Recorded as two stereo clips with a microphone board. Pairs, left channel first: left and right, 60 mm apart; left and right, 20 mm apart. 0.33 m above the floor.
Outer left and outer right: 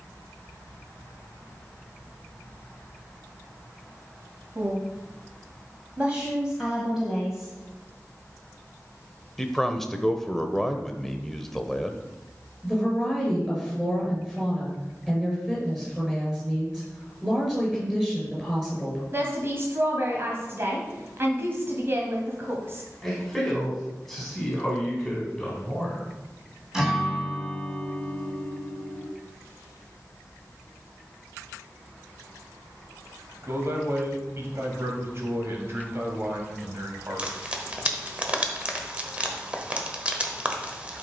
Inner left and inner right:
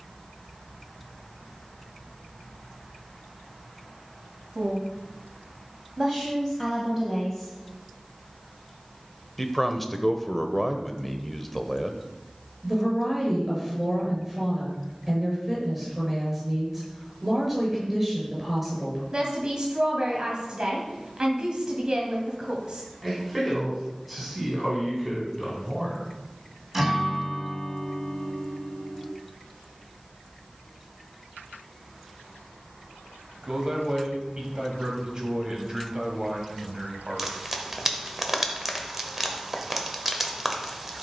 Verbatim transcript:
four. Mushrooms à la bordelaise. She promised to go for a ride with me, mused the lad. The variety of flora and fauna and their fitness for man's needs largely condition the possible. There's to be strawberry ice today, and goose to begin with, of course. I failed to see how you could have done more. Go thy way, eat thy bread with joy, and drink thy wine in a merry heart.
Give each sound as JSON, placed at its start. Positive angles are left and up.
{"t": 4.5, "sound": "a woman speaking", "side_deg": -45, "distance_m": 1.8}
{"t": 9.4, "sound": "a man speaking", "side_deg": 5, "distance_m": 0.9}
{"t": 12.6, "sound": "a woman speaking", "side_deg": -10, "distance_m": 5.5}
{"t": 19.1, "sound": "a woman speaking", "side_deg": -40, "distance_m": 1.8}
{"t": 23.0, "sound": "a man speaking", "side_deg": 5, "distance_m": 3.0}
{"t": 26.7, "sound": "a guitar", "side_deg": -10, "distance_m": 3.0}
{"t": 33.4, "sound": "a man speaking", "side_deg": -45, "distance_m": 2.0}
{"t": 37.2, "sound": "frying", "side_deg": -20, "distance_m": 1.3}